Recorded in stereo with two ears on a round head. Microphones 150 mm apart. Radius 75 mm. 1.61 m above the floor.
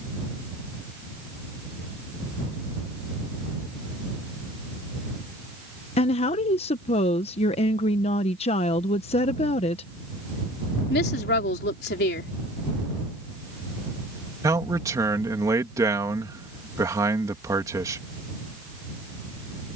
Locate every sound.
6.0 s a woman speaking: 40° left (ahead or behind)
10.9 s a woman speaking: 65° left (ahead or behind)
14.4 s a man speaking: 20° right (ahead or behind)